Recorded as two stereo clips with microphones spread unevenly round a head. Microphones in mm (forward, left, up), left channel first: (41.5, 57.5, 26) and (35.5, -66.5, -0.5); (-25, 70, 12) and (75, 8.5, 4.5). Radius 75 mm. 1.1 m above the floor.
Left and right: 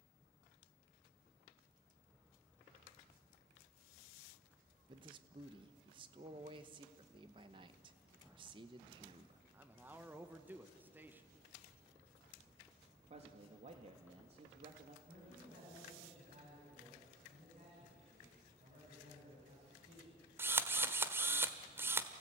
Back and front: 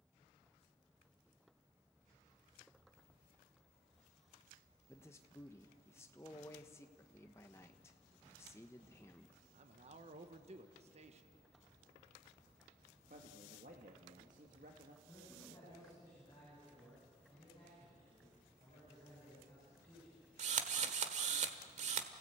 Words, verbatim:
With this booty, he stole away secretly by night, and proceeded to Amber. I'm an hour overdue at the station. Presently, the white-haired man seems to recognize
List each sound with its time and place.
4.9 s a man speaking: 140° right, 0.9 m
9.5 s a man speaking: 25° right, 1.1 m
13.1 s a man speaking: 65° right, 1.6 m
15.1 s a man speaking: 140° right, 8.5 m
20.4 s a drill: 15° right, 1.4 m